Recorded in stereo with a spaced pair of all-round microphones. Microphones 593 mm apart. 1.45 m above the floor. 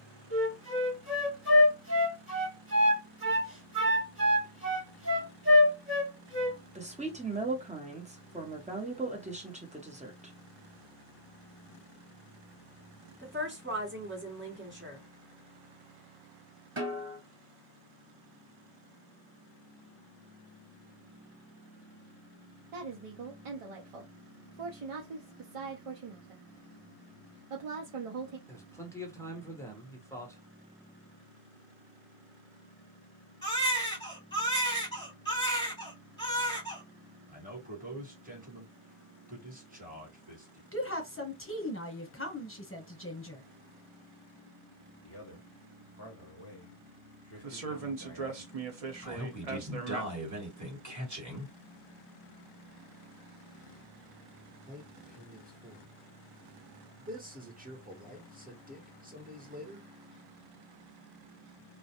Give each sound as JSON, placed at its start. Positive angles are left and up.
{"t": 0.3, "sound": "a flute", "side_deg": -20, "distance_m": 1.5}
{"t": 6.8, "sound": "a woman speaking", "side_deg": -10, "distance_m": 0.9}
{"t": 13.2, "sound": "a woman speaking", "side_deg": -20, "distance_m": 1.1}
{"t": 16.8, "sound": "a snare drum", "side_deg": -20, "distance_m": 1.3}
{"t": 22.7, "sound": "a woman speaking", "side_deg": -65, "distance_m": 0.6}
{"t": 28.5, "sound": "a man speaking", "side_deg": 5, "distance_m": 0.9}
{"t": 33.4, "sound": "a baby crying", "side_deg": 5, "distance_m": 1.4}
{"t": 37.3, "sound": "a man speaking", "side_deg": -15, "distance_m": 1.3}
{"t": 40.7, "sound": "a woman speaking", "side_deg": 20, "distance_m": 0.9}
{"t": 45.0, "sound": "a man speaking", "side_deg": 25, "distance_m": 1.0}
{"t": 47.4, "sound": "a man speaking", "side_deg": -75, "distance_m": 0.9}
{"t": 49.0, "sound": "a man speaking", "side_deg": -30, "distance_m": 1.3}
{"t": 54.7, "sound": "a man speaking", "side_deg": -15, "distance_m": 1.1}